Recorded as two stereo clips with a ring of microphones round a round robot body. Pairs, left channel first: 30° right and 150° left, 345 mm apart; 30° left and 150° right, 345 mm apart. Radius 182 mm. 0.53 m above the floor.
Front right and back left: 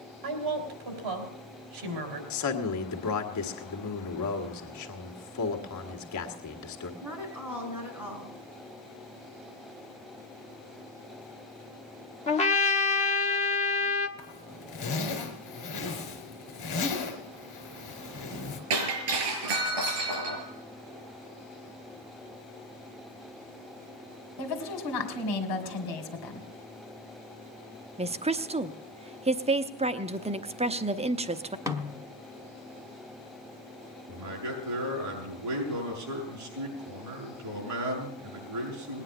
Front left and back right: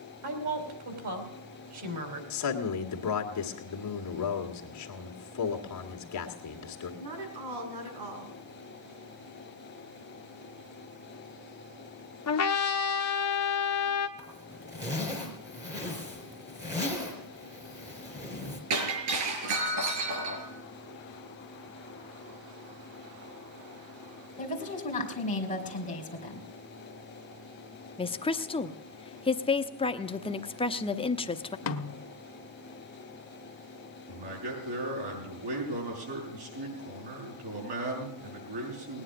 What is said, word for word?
I won't, Papa, she murmured. Suddenly, the broad disk of the moon arose and shone full upon his ghastly and distorted... Not at all, not at all. Their visitors were not to remain above ten days with them. Miss Crystal. His face brightened with an expression of interest. When I get there, I can wait on a certain street corner until a man in a gray suit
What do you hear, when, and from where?
0.2 s a woman speaking: 175° left, 4 m
2.3 s a man speaking: straight ahead, 1.9 m
7.0 s a woman speaking: 125° right, 5.5 m
12.3 s a trumpet: 35° left, 1.3 m
14.2 s a zipper: 70° right, 3.5 m
18.7 s breaking glass: 165° left, 6 m
24.4 s a woman speaking: 45° right, 2.5 m
28.0 s a woman speaking: 90° left, 0.9 m
31.7 s a snare drum: 70° left, 1.1 m
34.1 s a man speaking: 170° right, 6.5 m